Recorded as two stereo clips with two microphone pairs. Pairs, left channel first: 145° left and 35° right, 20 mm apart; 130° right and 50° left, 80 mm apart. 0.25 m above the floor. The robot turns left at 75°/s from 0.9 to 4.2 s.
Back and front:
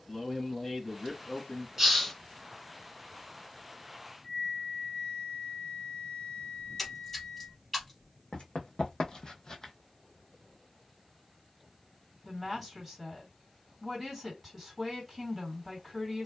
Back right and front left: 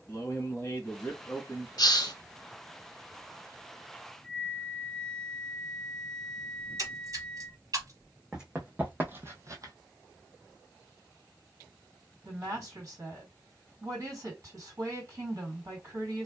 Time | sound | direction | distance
0.1 | a man speaking | 165° right | 1.2 m
1.8 | a hiss | 105° right | 0.7 m
4.2 | a flute | 135° left | 1.2 m
6.6 | a splash | 70° left | 0.7 m
8.3 | running footsteps | 130° left | 1.0 m
12.2 | a woman speaking | 65° left | 2 m